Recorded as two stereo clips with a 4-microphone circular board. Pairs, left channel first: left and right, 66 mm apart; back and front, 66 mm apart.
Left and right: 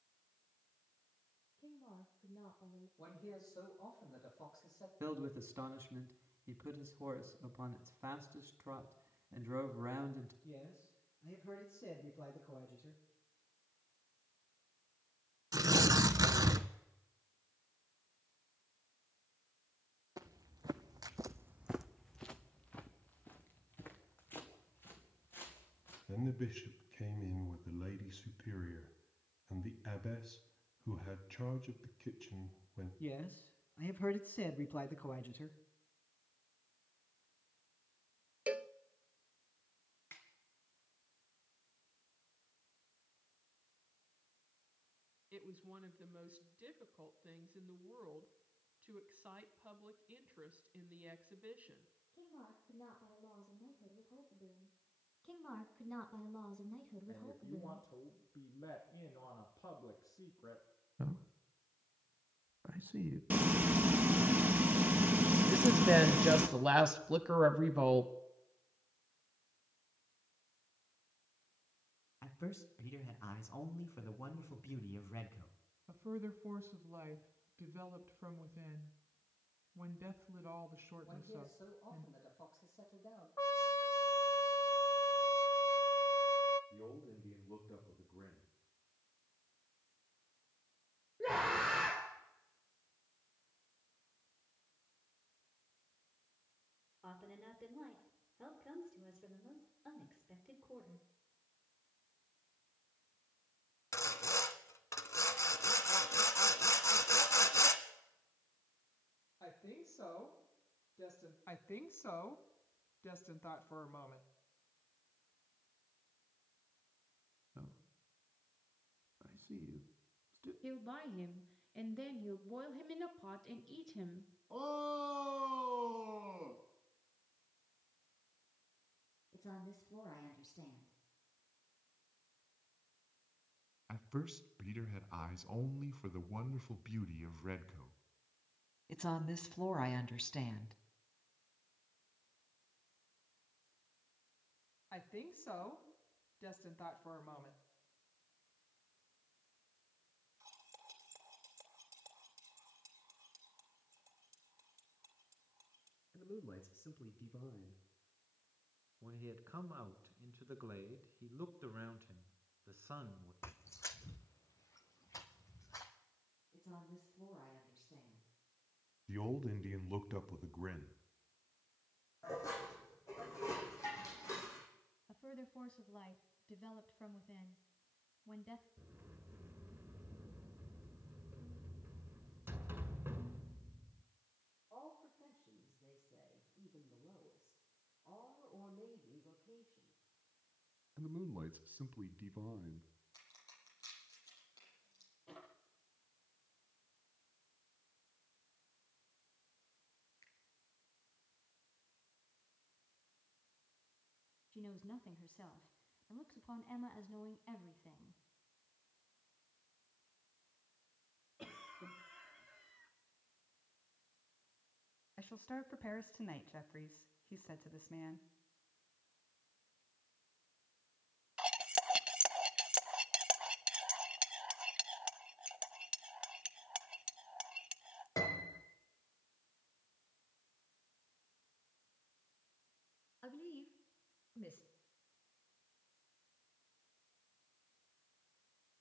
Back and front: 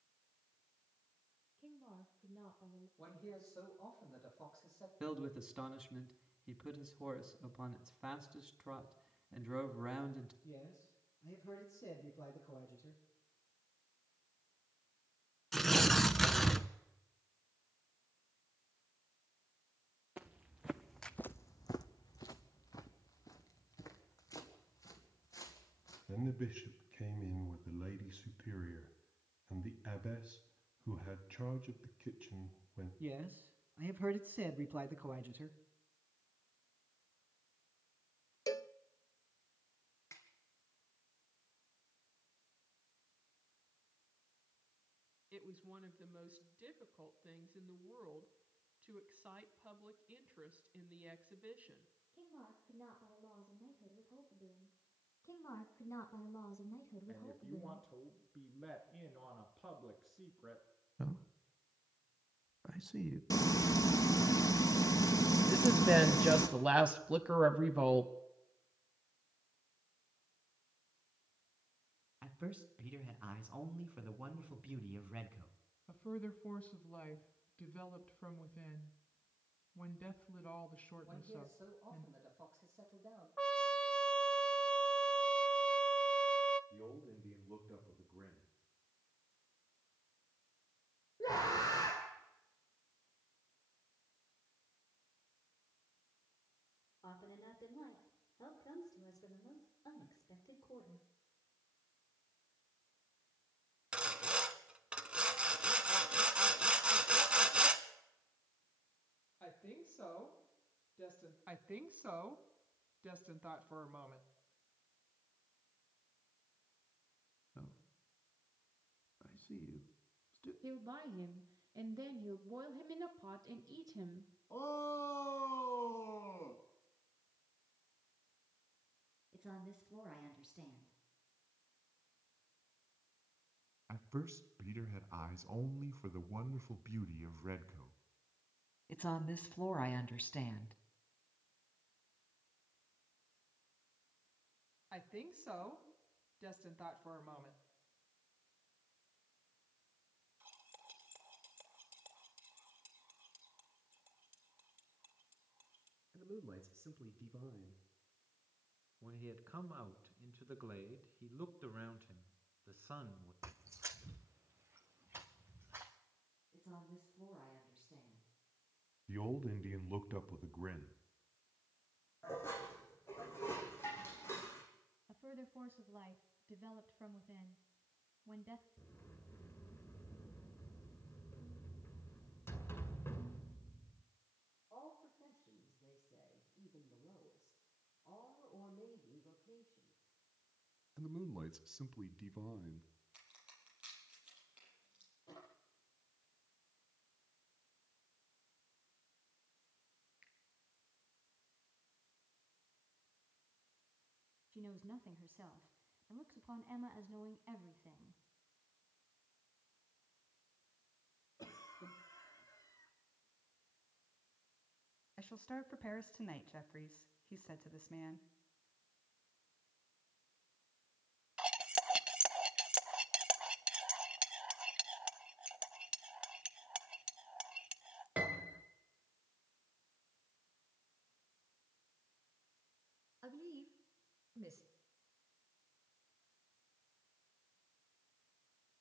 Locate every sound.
1.6 s a woman speaking: 75° left, 4 m
3.0 s a man speaking: 105° left, 9 m
5.0 s a man speaking: 70° right, 2 m
10.4 s a man speaking: 135° left, 8 m
15.5 s tearing paper: 95° right, 0.9 m
20.2 s footsteps: 65° right, 1.2 m; by 26.0 s 145° left, 4.5 m
26.1 s a man speaking: 15° left, 1.6 m
33.0 s a man speaking: 45° left, 1.2 m
38.5 s a cowbell: 160° right, 0.6 m
40.1 s a snare drum: 145° left, 3 m
45.3 s a woman speaking: 45° right, 1.7 m
52.1 s a woman speaking: 70° left, 5.5 m
55.2 s a woman speaking: 165° left, 2.5 m
57.1 s a man speaking: 90° left, 2.5 m
61.0 s a man speaking: 75° right, 1.1 m
63.3 s frying: 155° right, 1.4 m
65.5 s a woman speaking: 45° right, 1.0 m
72.2 s a man speaking: 65° left, 2.5 m
75.9 s a woman speaking: 120° right, 1.4 m
81.0 s a man speaking: 55° left, 6 m
83.4 s a trumpet: 110° left, 0.6 m
86.7 s a man speaking: 60° left, 7 m
91.2 s a scream: 175° left, 3.5 m
97.0 s a woman speaking: 170° left, 4 m
103.9 s sawing: 70° left, 1.2 m
109.4 s a woman speaking: 115° left, 5.5 m
111.5 s a woman speaking: 55° left, 1.4 m
117.5 s a man speaking: 130° right, 1.8 m
120.6 s a woman speaking: straight ahead, 2.5 m
124.5 s a shout: 165° right, 1.9 m
129.3 s a woman speaking: 80° left, 3.5 m
133.9 s a man speaking: 10° right, 1.3 m
138.9 s a woman speaking: 150° left, 1.1 m
144.9 s a woman speaking: 55° left, 1.8 m
150.4 s cutlery clinking: 50° right, 3 m
156.1 s a man speaking: 40° left, 3 m
159.0 s a man speaking: 50° right, 1.8 m
163.4 s footsteps: 40° left, 0.6 m; by 165.9 s 55° left, 2.5 m
166.5 s a woman speaking: 70° left, 9 m
169.1 s a man speaking: 25° right, 1.1 m
172.2 s dishes clattering: 125° left, 6 m
175.1 s a woman speaking: 30° left, 1.2 m
178.8 s a sliding door: 140° right, 2 m
184.7 s a woman speaking: 130° left, 8.5 m
191.0 s a man speaking: 70° right, 1.1 m
193.1 s a crack: 70° left, 7 m
195.3 s a drawer: 170° left, 7.5 m
200.2 s a finger snap: 70° left, 3.5 m
204.5 s a woman speaking: 35° left, 1.4 m
211.4 s a cough: 170° left, 3 m
215.2 s a woman speaking: 130° left, 1.1 m
221.4 s cutlery clinking: 45° right, 0.5 m
228.2 s a piano: 65° left, 2.5 m
233.2 s a woman speaking: 30° left, 2.5 m